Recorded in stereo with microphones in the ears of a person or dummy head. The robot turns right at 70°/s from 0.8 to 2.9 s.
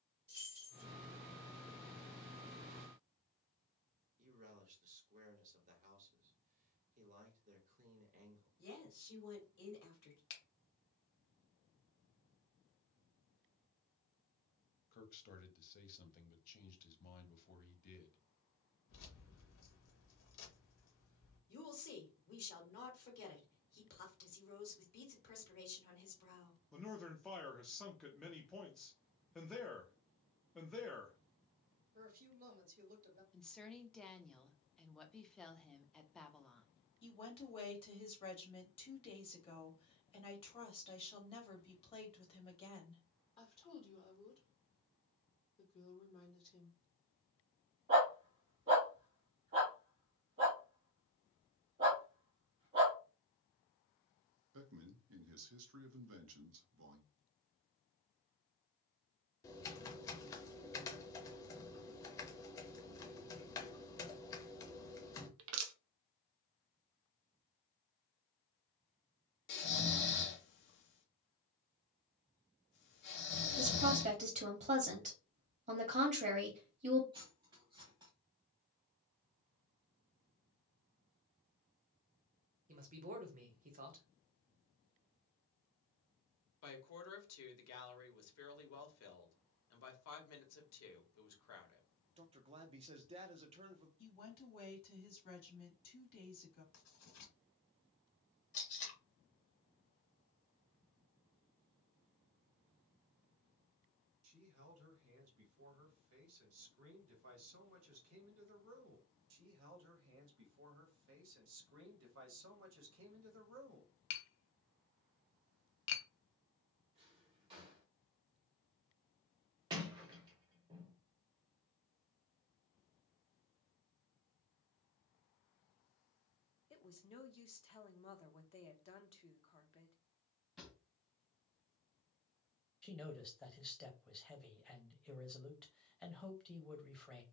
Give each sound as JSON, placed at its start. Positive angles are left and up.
{"t": 0.3, "sound": "keys jangling", "side_deg": -15, "distance_m": 1.7}
{"t": 4.2, "sound": "a man speaking", "side_deg": -40, "distance_m": 1.0}
{"t": 8.6, "sound": "a woman speaking", "side_deg": 55, "distance_m": 1.8}
{"t": 10.3, "sound": "a finger snap", "side_deg": 65, "distance_m": 0.8}
{"t": 14.9, "sound": "a man speaking", "side_deg": 45, "distance_m": 0.8}
{"t": 18.9, "sound": "keys jangling", "side_deg": 70, "distance_m": 1.3}
{"t": 21.5, "sound": "a woman speaking", "side_deg": 55, "distance_m": 1.7}
{"t": 26.7, "sound": "a man speaking", "side_deg": 0, "distance_m": 0.6}
{"t": 31.9, "sound": "a woman speaking", "side_deg": -45, "distance_m": 1.2}
{"t": 33.3, "sound": "a woman speaking", "side_deg": 0, "distance_m": 0.6}
{"t": 37.0, "sound": "a woman speaking", "side_deg": 25, "distance_m": 1.1}
{"t": 43.4, "sound": "a woman speaking", "side_deg": 30, "distance_m": 0.9}
{"t": 47.9, "sound": "a dog barking", "side_deg": -15, "distance_m": 0.9}
{"t": 54.5, "sound": "a man speaking", "side_deg": -65, "distance_m": 0.8}
{"t": 59.4, "sound": "typing on a keyboard", "side_deg": 15, "distance_m": 0.7}
{"t": 65.4, "sound": "crushing", "side_deg": -70, "distance_m": 0.5}
{"t": 69.5, "sound": "snoring", "side_deg": 55, "distance_m": 1.0}
{"t": 73.6, "sound": "a woman speaking", "side_deg": -45, "distance_m": 0.9}
{"t": 77.1, "sound": "cutlery clinking", "side_deg": -20, "distance_m": 0.7}
{"t": 82.7, "sound": "a man speaking", "side_deg": -45, "distance_m": 0.8}
{"t": 86.6, "sound": "a woman speaking", "side_deg": 80, "distance_m": 1.2}
{"t": 92.2, "sound": "a man speaking", "side_deg": -30, "distance_m": 0.5}
{"t": 94.0, "sound": "a woman speaking", "side_deg": 45, "distance_m": 2.0}
{"t": 96.7, "sound": "writing", "side_deg": 70, "distance_m": 2.0}
{"t": 98.5, "sound": "tape being pulled", "side_deg": 40, "distance_m": 1.2}
{"t": 104.2, "sound": "a man speaking", "side_deg": -75, "distance_m": 1.6}
{"t": 109.3, "sound": "a man speaking", "side_deg": -70, "distance_m": 1.1}
{"t": 114.1, "sound": "tapping", "side_deg": 65, "distance_m": 0.6}
{"t": 117.0, "sound": "a drawer", "side_deg": -25, "distance_m": 1.3}
{"t": 119.7, "sound": "a sliding door", "side_deg": -20, "distance_m": 0.9}
{"t": 126.7, "sound": "a woman speaking", "side_deg": 30, "distance_m": 0.8}
{"t": 130.6, "sound": "a drawer", "side_deg": 0, "distance_m": 0.7}
{"t": 132.8, "sound": "a man speaking", "side_deg": 5, "distance_m": 0.9}